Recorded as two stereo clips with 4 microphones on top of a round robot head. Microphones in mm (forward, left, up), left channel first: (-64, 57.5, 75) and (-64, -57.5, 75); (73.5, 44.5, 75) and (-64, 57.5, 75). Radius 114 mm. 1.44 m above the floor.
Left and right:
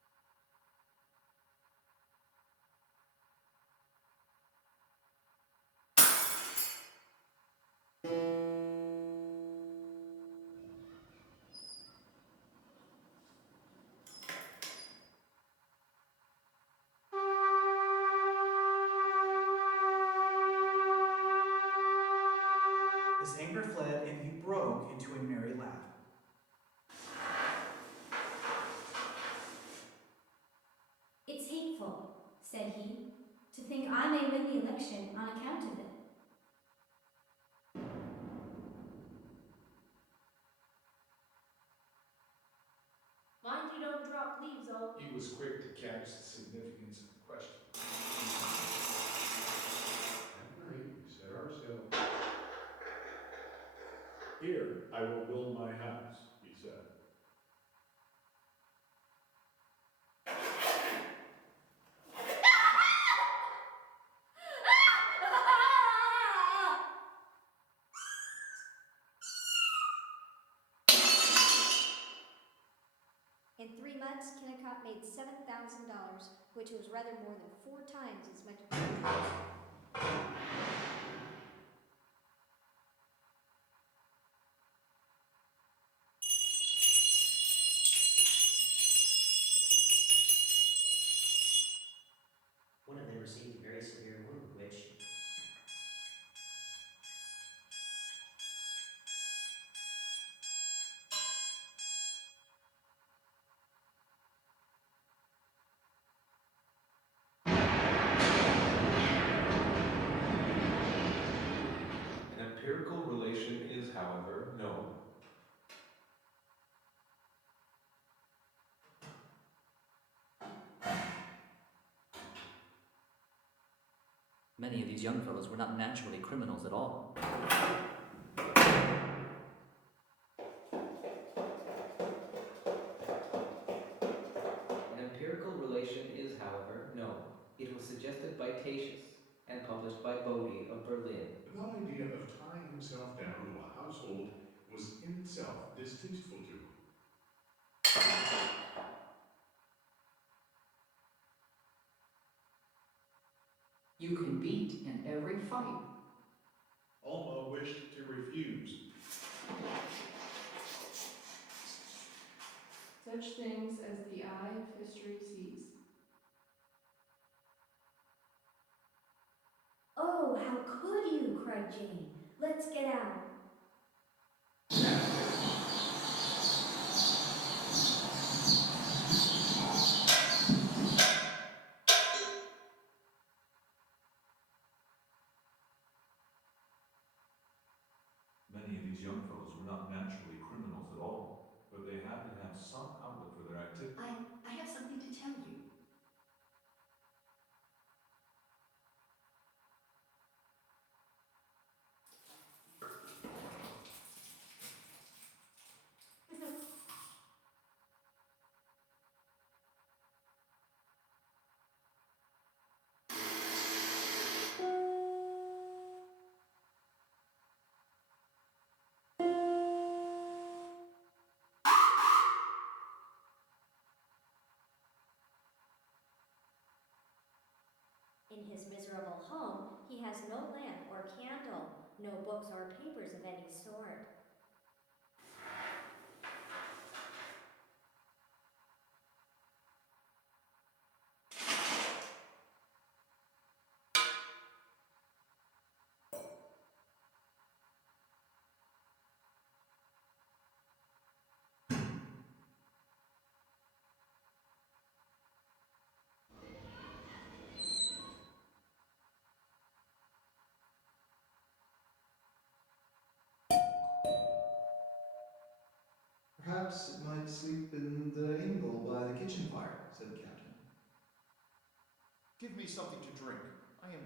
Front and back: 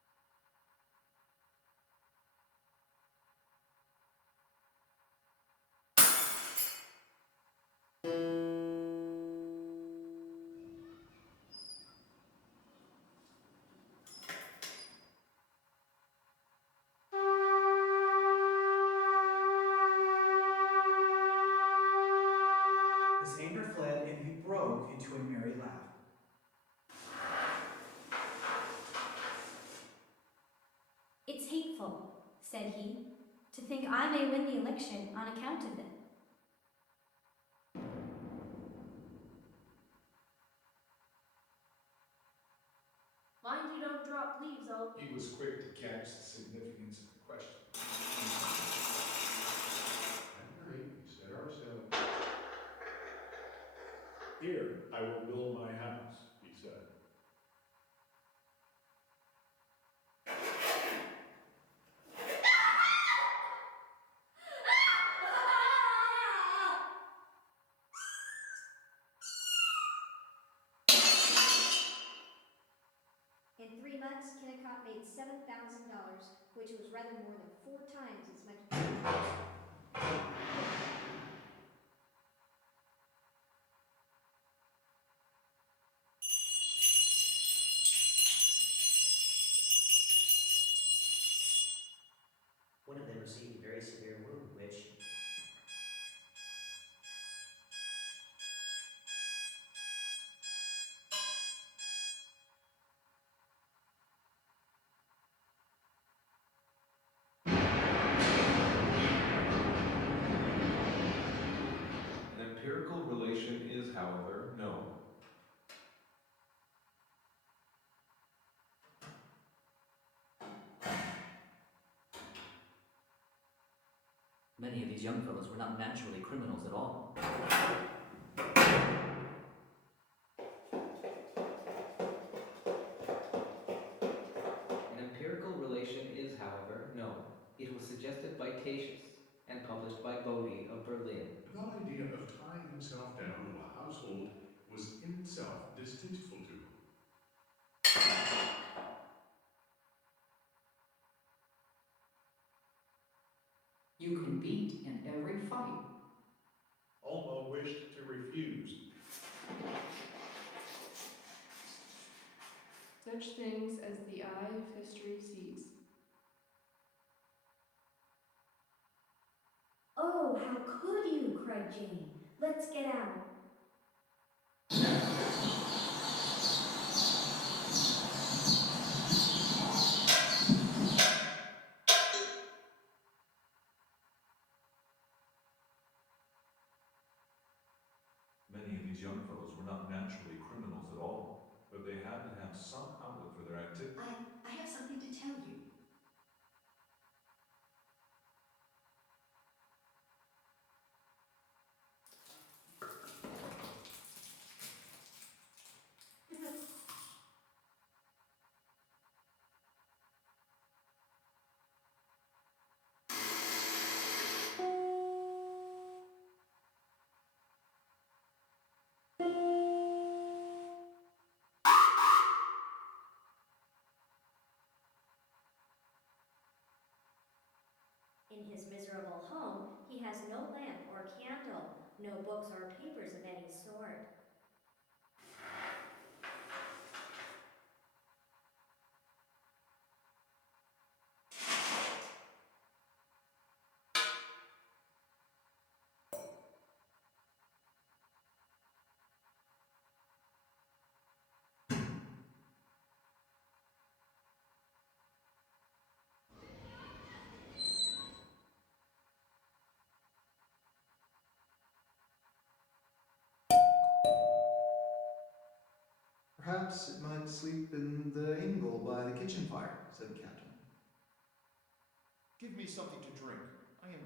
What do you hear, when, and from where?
6.0 s breaking glass: 125° left, 1.5 m
8.0 s a guitar: 45° left, 0.8 m
10.5 s a squeak: 55° left, 1.9 m
14.1 s crushing: 60° right, 0.6 m
17.1 s a trumpet: 15° left, 1.3 m
23.2 s a man speaking: 175° right, 1.6 m
26.9 s a crack: 5° left, 2.0 m
31.3 s a woman speaking: 80° left, 0.9 m
37.8 s an explosion: 10° right, 0.8 m
43.4 s a woman speaking: 110° left, 1.0 m
45.0 s a man speaking: 10° left, 2 m
47.7 s boiling: 35° right, 0.7 m
50.3 s a man speaking: 10° left, 1.6 m
51.9 s a dropped coin: 105° left, 1.4 m
54.4 s a man speaking: 10° right, 1.2 m
60.3 s a zipper: 165° left, 1.2 m
62.4 s a scream: 170° right, 0.7 m
67.9 s a cat meowing: 30° right, 1.7 m
70.9 s breaking glass: 155° right, 0.6 m
73.6 s a woman speaking: 135° right, 0.5 m
78.7 s a rattle: 135° left, 1.8 m
80.2 s a whoosh: 45° left, 2.0 m
86.2 s a bell: 165° left, 1.2 m
92.9 s a man speaking: 105° left, 1.7 m
95.0 s an alarm clock: 175° left, 0.7 m
101.1 s dishes clattering: 130° left, 1.9 m
107.5 s an explosion: 170° left, 0.8 m
112.3 s a man speaking: 140° left, 1.8 m
115.2 s a microwave: 5° right, 1.4 m
120.4 s a cupboard door: 15° left, 1.3 m
124.6 s a man speaking: 130° right, 0.6 m
127.2 s a door slam: 165° left, 0.8 m
130.4 s running footsteps: 30° left, 1.7 m; by 134.8 s 145° left, 3.5 m
134.9 s a man speaking: 55° right, 0.7 m
141.4 s a man speaking: 30° right, 1.9 m
147.8 s dishes clattering: 50° right, 0.9 m
154.0 s a woman speaking: 10° right, 1.5 m
157.0 s a man speaking: 105° left, 1.6 m
158.9 s a squeak: 115° right, 0.6 m
163.0 s a woman speaking: 25° left, 0.9 m
170.0 s a woman speaking: 135° left, 1.4 m
174.7 s a bird: 75° left, 1.3 m
180.1 s ticking: 135° left, 1.5 m
182.1 s a cowbell: 35° left, 0.6 m
188.5 s a man speaking: 75° left, 1.5 m
194.0 s a woman speaking: 120° left, 1.1 m
202.1 s chewing: 60° left, 0.8 m
206.3 s a giggle: 150° right, 1.0 m
213.1 s a buzzer: 35° right, 0.6 m
214.6 s a piano: 80° left, 0.8 m
219.2 s a piano: 155° right, 1.1 m
221.7 s an alarm: 45° left, 1.2 m
228.3 s a woman speaking: 140° left, 0.9 m
235.2 s a crack: 95° left, 1.5 m
241.3 s crumpling: 175° right, 0.9 m
243.9 s a snare drum: 90° right, 0.7 m
246.1 s a clink: 90° left, 0.8 m
251.7 s a thud: 30° right, 1.4 m
256.3 s a squeak: 105° left, 1.1 m
263.5 s a doorbell: 45° left, 0.6 m
266.4 s a man speaking: 70° left, 1.1 m
272.4 s a man speaking: 140° left, 0.7 m